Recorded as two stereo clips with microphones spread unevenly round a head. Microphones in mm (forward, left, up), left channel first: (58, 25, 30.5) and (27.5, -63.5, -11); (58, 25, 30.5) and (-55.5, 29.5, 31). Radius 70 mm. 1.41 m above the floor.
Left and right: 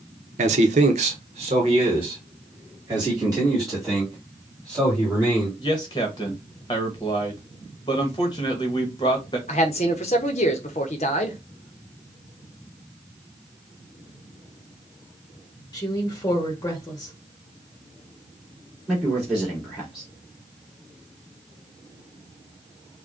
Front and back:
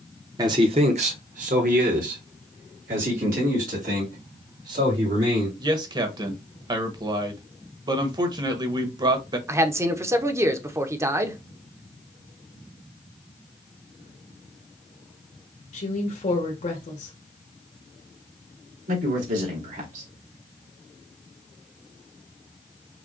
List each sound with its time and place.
0.4 s a man speaking: 120° right, 0.7 m; by 5.5 s straight behind, 3 m
5.6 s a man speaking: 125° left, 1.1 m
9.5 s a man speaking: 110° left, 0.7 m
15.7 s a woman speaking: 20° left, 1.2 m
18.9 s a man speaking: 165° left, 2.5 m